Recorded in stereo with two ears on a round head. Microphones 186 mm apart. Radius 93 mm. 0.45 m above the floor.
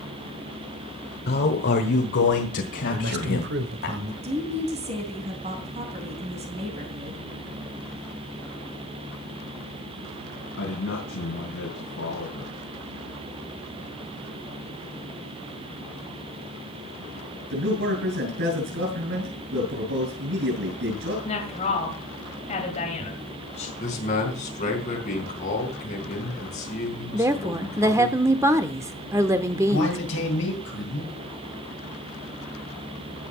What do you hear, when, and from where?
1.3 s a man speaking: 45° left (ahead or behind), 1.3 m; by 3.9 s 65° left (ahead or behind), 2 m
2.9 s a man speaking: 50° right (ahead or behind), 1.6 m
4.2 s a woman speaking: 30° right (ahead or behind), 3.5 m
10.6 s a man speaking: 60° left (ahead or behind), 3.5 m
17.5 s a man speaking: 60° right (ahead or behind), 7.5 m
21.2 s a woman speaking: 30° left (ahead or behind), 3 m
23.8 s a man speaking: 35° left (ahead or behind), 5 m
27.1 s a woman speaking: 15° right (ahead or behind), 1.0 m
29.7 s a man speaking: 60° left (ahead or behind), 8.5 m